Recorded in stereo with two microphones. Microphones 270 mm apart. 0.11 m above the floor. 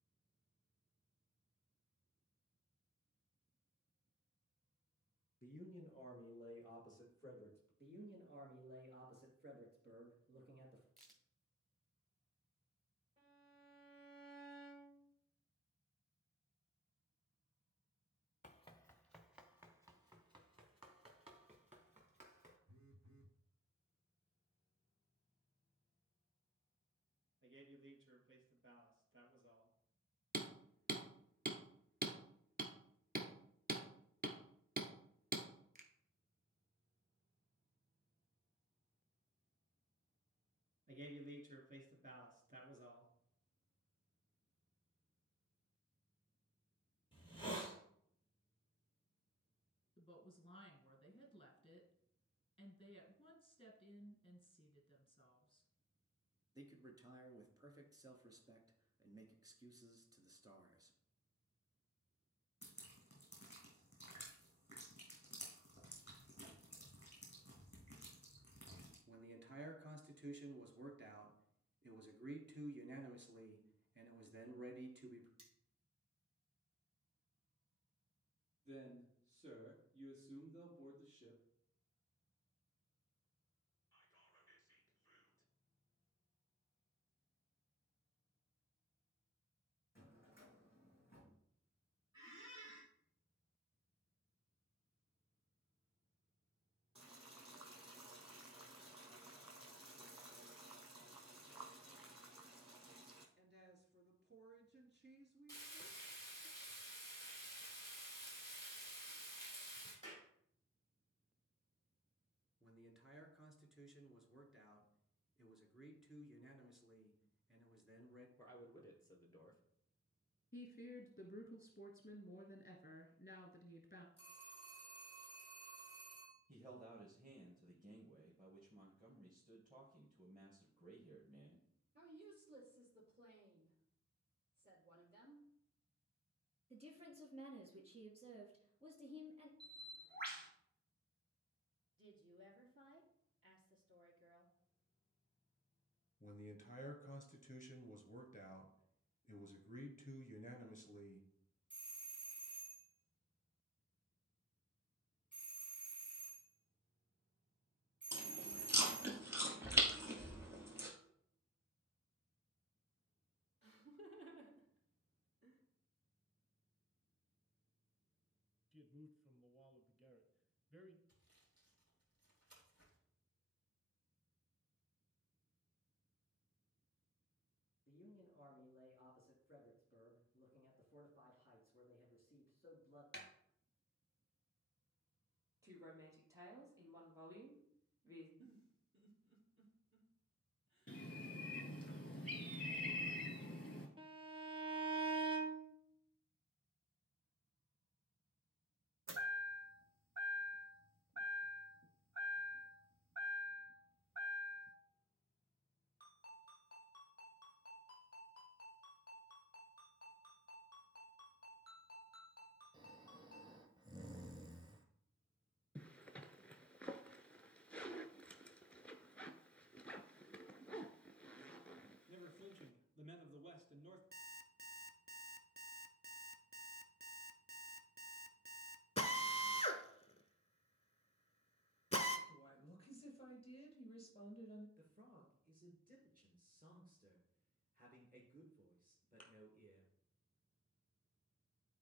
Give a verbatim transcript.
The Union Army lay opposite Fredericksburg. The Union Army lay opposite Fredericksburg, looking at the... I gave you leave to replace the ballast, that was all. I gave you leave to replace the ballast, that was all. The boat was lying where they had left it, and they at once stepped in and seated themselves. They could retire with perfect self-respect and make excuses to the stars. When the entire Constitution was worked out, it was agreed to unanimously, and it was then ready to be... Then, sir, you assume they'll board the ship? I'd already seen And as for the porridge and cheese we ate, when the entire Constitution was worked out, it was agreed to unanimously, and it was then read... For I would wit it, said the dwarf. He feared the brutal sportsman more than ever, now that he had found... He held out his hand to the gangway by which Montgomery stood talking to a massive gray-haired man. How useless is the plane, said one of them. The difference of manners which he observed was to him an... Did you ever fight? Asked the story girl. When the entire Constitution was worked out, it was agreed to unanimously. She had moved from the wall of the garret. Very... The Union Army lay opposite Fredericksburg, looking at the fortified heights where they had received so blood... Two romantic tales in one volume, with... The men of the West and North. Do I look as if I did? He responded, and the frog is a diligent songster, having a good voice but no ear.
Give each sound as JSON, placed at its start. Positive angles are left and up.
{"t": 5.4, "sound": "a man speaking", "side_deg": 30, "distance_m": 1.8}
{"t": 7.8, "sound": "a man speaking", "side_deg": -40, "distance_m": 2.5}
{"t": 11.0, "sound": "a crack", "side_deg": -30, "distance_m": 1.9}
{"t": 13.2, "sound": "a violin", "side_deg": -25, "distance_m": 4.0}
{"t": 18.4, "sound": "running footsteps", "side_deg": 30, "distance_m": 0.6}
{"t": 22.7, "sound": "a phone buzzing", "side_deg": -85, "distance_m": 1.2}
{"t": 27.4, "sound": "a man speaking", "side_deg": -50, "distance_m": 2.5}
{"t": 30.3, "sound": "hammering", "side_deg": -35, "distance_m": 1.1}
{"t": 35.8, "sound": "a finger snap", "side_deg": -30, "distance_m": 1.0}
{"t": 40.9, "sound": "a man speaking", "side_deg": -30, "distance_m": 1.4}
{"t": 47.1, "sound": "a hiss", "side_deg": 20, "distance_m": 3.0}
{"t": 50.0, "sound": "a woman speaking", "side_deg": 20, "distance_m": 1.5}
{"t": 56.5, "sound": "a man speaking", "side_deg": -15, "distance_m": 1.3}
{"t": 62.6, "sound": "dripping", "side_deg": 40, "distance_m": 2.5}
{"t": 69.1, "sound": "a man speaking", "side_deg": -45, "distance_m": 1.6}
{"t": 75.4, "sound": "cutlery clinking", "side_deg": -55, "distance_m": 1.8}
{"t": 78.7, "sound": "a man speaking", "side_deg": -25, "distance_m": 2.5}
{"t": 83.9, "sound": "whispering", "side_deg": 10, "distance_m": 1.7}
{"t": 90.0, "sound": "a drawer", "side_deg": 35, "distance_m": 4.5}
{"t": 92.1, "sound": "a squeak", "side_deg": -15, "distance_m": 3.5}
{"t": 97.0, "sound": "boiling", "side_deg": -20, "distance_m": 1.8}
{"t": 103.4, "sound": "a woman speaking", "side_deg": -40, "distance_m": 2.0}
{"t": 105.5, "sound": "frying", "side_deg": 15, "distance_m": 4.0}
{"t": 110.0, "sound": "a clap", "side_deg": 25, "distance_m": 4.0}
{"t": 112.6, "sound": "a man speaking", "side_deg": 0, "distance_m": 1.6}
{"t": 118.4, "sound": "a man speaking", "side_deg": 15, "distance_m": 1.7}
{"t": 120.5, "sound": "a woman speaking", "side_deg": 35, "distance_m": 1.2}
{"t": 124.2, "sound": "a phone ringing", "side_deg": 20, "distance_m": 3.5}
{"t": 126.5, "sound": "a man speaking", "side_deg": -30, "distance_m": 2.0}
{"t": 131.9, "sound": "a woman speaking", "side_deg": -40, "distance_m": 2.5}
{"t": 136.7, "sound": "a woman speaking", "side_deg": -25, "distance_m": 2.0}
{"t": 139.6, "sound": "a bird", "side_deg": -35, "distance_m": 1.8}
{"t": 142.0, "sound": "a woman speaking", "side_deg": -50, "distance_m": 2.5}
{"t": 146.2, "sound": "a man speaking", "side_deg": 30, "distance_m": 1.4}
{"t": 151.7, "sound": "a doorbell", "side_deg": 20, "distance_m": 1.5}
{"t": 158.1, "sound": "chewing", "side_deg": -10, "distance_m": 1.7}
{"t": 163.6, "sound": "laughter", "side_deg": -55, "distance_m": 3.0}
{"t": 168.7, "sound": "a man speaking", "side_deg": 0, "distance_m": 1.2}
{"t": 171.1, "sound": "sawing", "side_deg": -65, "distance_m": 3.5}
{"t": 177.9, "sound": "a man speaking", "side_deg": 35, "distance_m": 4.5}
{"t": 183.1, "sound": "a snare drum", "side_deg": 45, "distance_m": 1.3}
{"t": 185.6, "sound": "a woman speaking", "side_deg": -10, "distance_m": 2.5}
{"t": 188.4, "sound": "a giggle", "side_deg": -50, "distance_m": 2.5}
{"t": 190.9, "sound": "a bird", "side_deg": 45, "distance_m": 1.5}
{"t": 194.0, "sound": "a violin", "side_deg": -20, "distance_m": 1.0}
{"t": 199.1, "sound": "a chime", "side_deg": -80, "distance_m": 1.7}
{"t": 206.0, "sound": "a ringtone", "side_deg": 35, "distance_m": 2.0}
{"t": 212.7, "sound": "snoring", "side_deg": -15, "distance_m": 1.1}
{"t": 215.8, "sound": "a zipper", "side_deg": 5, "distance_m": 0.6}
{"t": 222.1, "sound": "a man speaking", "side_deg": -25, "distance_m": 1.1}
{"t": 224.1, "sound": "an alarm clock", "side_deg": -35, "distance_m": 0.6}
{"t": 229.0, "sound": "a drill", "side_deg": 25, "distance_m": 0.7}
{"t": 232.3, "sound": "a woman speaking", "side_deg": 20, "distance_m": 2.0}
{"t": 234.8, "sound": "a man speaking", "side_deg": -35, "distance_m": 1.9}
{"t": 239.2, "sound": "a thud", "side_deg": 30, "distance_m": 1.2}